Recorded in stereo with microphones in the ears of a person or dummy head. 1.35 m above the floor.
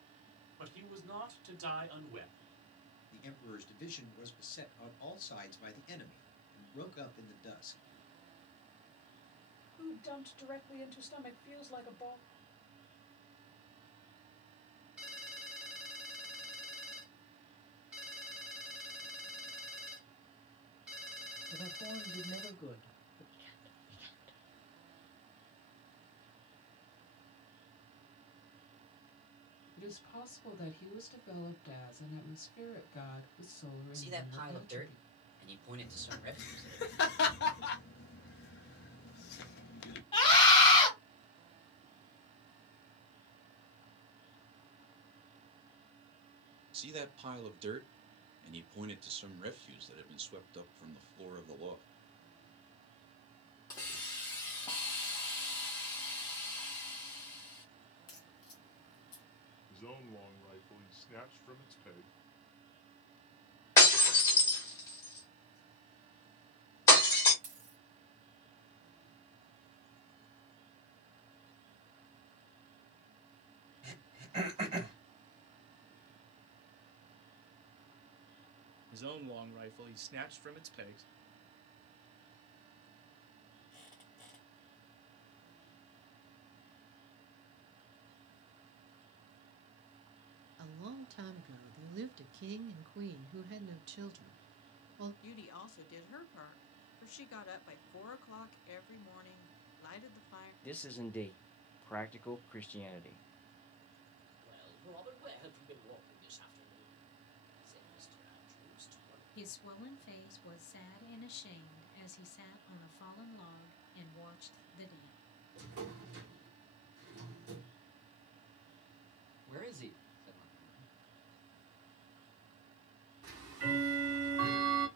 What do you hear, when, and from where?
0.6 s a man speaking: 75° right (ahead or behind), 1.6 m
3.1 s a man speaking: 50° left (ahead or behind), 1.3 m
9.8 s a woman speaking: 20° left (ahead or behind), 1.8 m
15.0 s a ringtone: 5° right (ahead or behind), 1.9 m
21.5 s a man speaking: 35° left (ahead or behind), 1.7 m
23.3 s whispering: 15° right (ahead or behind), 1.0 m
29.8 s a woman speaking: 45° left (ahead or behind), 0.9 m
33.9 s a man speaking: 40° right (ahead or behind), 2 m
35.8 s laughter: 60° left (ahead or behind), 0.8 m
40.1 s a scream: 25° left (ahead or behind), 2 m
46.7 s a man speaking: 30° right (ahead or behind), 0.7 m
53.7 s a hiss: 20° left (ahead or behind), 1.6 m
58.1 s a crack: 20° left (ahead or behind), 0.6 m
59.7 s a man speaking: 5° left (ahead or behind), 0.6 m
63.8 s breaking glass: 20° left (ahead or behind), 1.8 m
67.4 s a dropped coin: 35° right (ahead or behind), 0.9 m
73.8 s throat clearing: 35° right (ahead or behind), 2.5 m
78.9 s a man speaking: 50° right (ahead or behind), 0.7 m
83.7 s a squeak: 10° left (ahead or behind), 1.0 m
90.6 s a woman speaking: 55° right (ahead or behind), 0.5 m
95.2 s a woman speaking: 70° left (ahead or behind), 0.6 m
100.6 s a man speaking: 10° left (ahead or behind), 0.5 m
104.4 s a man speaking: 45° right (ahead or behind), 1.9 m
109.3 s a woman speaking: 55° left (ahead or behind), 0.8 m
115.5 s a drawer: 55° right (ahead or behind), 1.6 m
119.5 s a man speaking: 40° right (ahead or behind), 0.9 m
123.2 s ticking: 55° right (ahead or behind), 1.6 m